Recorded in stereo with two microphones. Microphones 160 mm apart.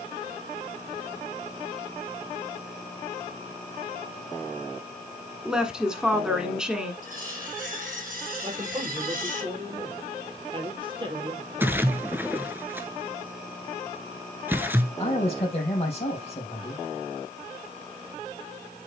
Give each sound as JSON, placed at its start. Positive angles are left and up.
{"t": 5.5, "sound": "a woman speaking", "side_deg": -5, "distance_m": 1.2}
{"t": 7.0, "sound": "cutlery clinking", "side_deg": -55, "distance_m": 4.0}
{"t": 8.4, "sound": "a man speaking", "side_deg": -30, "distance_m": 3.5}
{"t": 11.6, "sound": "a splash", "side_deg": -15, "distance_m": 0.8}
{"t": 15.0, "sound": "a man speaking", "side_deg": 40, "distance_m": 4.0}